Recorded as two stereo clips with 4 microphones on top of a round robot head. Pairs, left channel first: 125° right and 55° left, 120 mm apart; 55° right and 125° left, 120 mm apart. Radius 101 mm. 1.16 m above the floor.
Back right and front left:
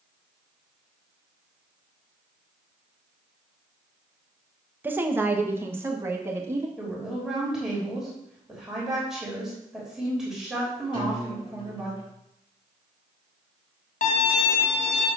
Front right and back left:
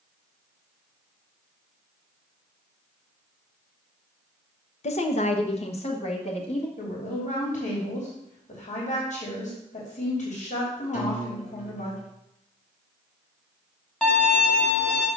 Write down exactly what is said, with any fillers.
This anxiety became so great that it even There were little round tables with high backed chairs that seemed to shut them off in the corner of our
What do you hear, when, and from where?
4.8 s a woman speaking: 20° right, 1.0 m; by 6.7 s 15° right, 2.0 m
6.8 s a woman speaking: 35° right, 3 m
10.9 s a guitar: 75° right, 3 m
14.0 s a violin: 135° right, 1.4 m